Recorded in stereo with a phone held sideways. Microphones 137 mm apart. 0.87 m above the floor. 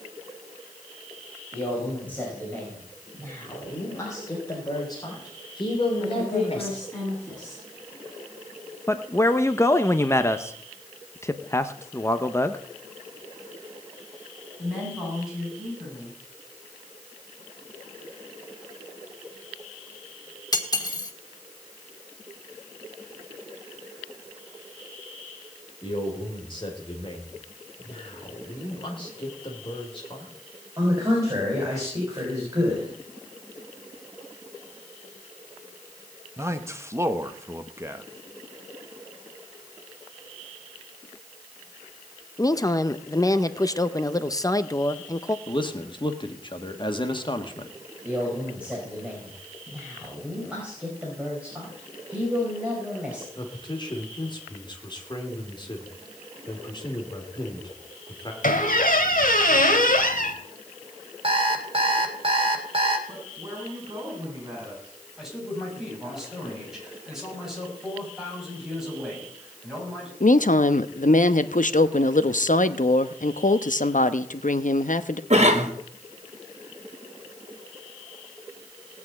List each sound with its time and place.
1.5 s a man speaking: 10° left (ahead or behind), 6.5 m; by 6.8 s 45° left (ahead or behind), 3.5 m
6.0 s a woman speaking: 10° left (ahead or behind), 7.5 m
8.9 s a man speaking: 20° left (ahead or behind), 0.8 m
14.6 s a woman speaking: centre (ahead or behind), 8.5 m
20.5 s cutlery clinking: 25° left (ahead or behind), 1.4 m
25.8 s a man speaking: 35° left (ahead or behind), 3 m
30.8 s a man speaking: 25° right (ahead or behind), 6 m
36.4 s a man speaking: 20° right (ahead or behind), 1.1 m
42.4 s a woman speaking: 25° left (ahead or behind), 0.7 m
45.5 s a man speaking: 35° left (ahead or behind), 1.6 m
48.0 s a man speaking: 10° right (ahead or behind), 4 m
53.4 s a man speaking: 35° left (ahead or behind), 2.5 m
58.4 s a squeak: 75° left (ahead or behind), 1.6 m
61.2 s an alarm clock: 40° right (ahead or behind), 2.0 m
63.1 s a man speaking: 25° right (ahead or behind), 6.5 m
65.2 s a man speaking: 5° right (ahead or behind), 7 m
70.2 s a woman speaking: 65° left (ahead or behind), 0.8 m
75.3 s a cough: 55° right (ahead or behind), 2.0 m